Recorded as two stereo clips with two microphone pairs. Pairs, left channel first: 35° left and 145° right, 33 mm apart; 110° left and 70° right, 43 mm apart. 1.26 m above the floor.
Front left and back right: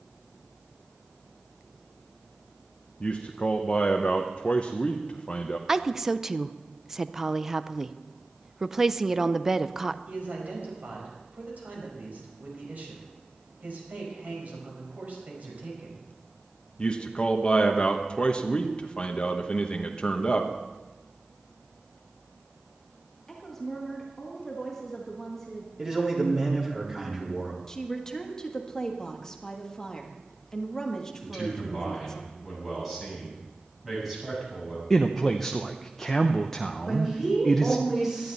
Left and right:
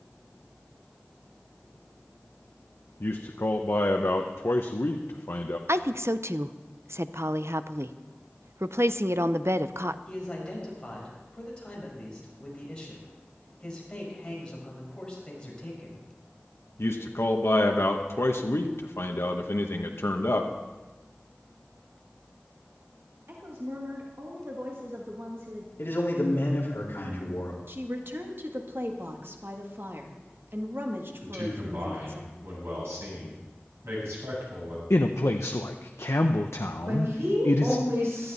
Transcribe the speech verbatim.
Used to call by about twice a week to find out. I think so too, said Polly happily, replacing it on the bed of cotton. He is identified, for the time at least, with the issue. His fate hangs upon the course things are taking. Used to call by about twice a week to find out if anything had turned up. Echoes murmured only the voices of the ones who had... It is only the men of her kind who wore them. She returned to the play box by the fire and rummaged for... The two combined, when well seen, make a spectacle of... In a place like Campbelltown, it is...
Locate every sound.
3.0 s a man speaking: 85° left, 0.9 m
5.7 s a woman speaking: 75° right, 0.6 m
10.1 s a man speaking: straight behind, 5.5 m
16.8 s a man speaking: 90° left, 1.0 m
23.3 s a woman speaking: 50° right, 1.6 m
25.8 s a man speaking: 140° left, 4 m
27.7 s a woman speaking: 40° right, 1.6 m
31.2 s a man speaking: 65° right, 8.5 m
34.9 s a man speaking: 110° left, 0.7 m
36.9 s a woman speaking: 70° right, 5 m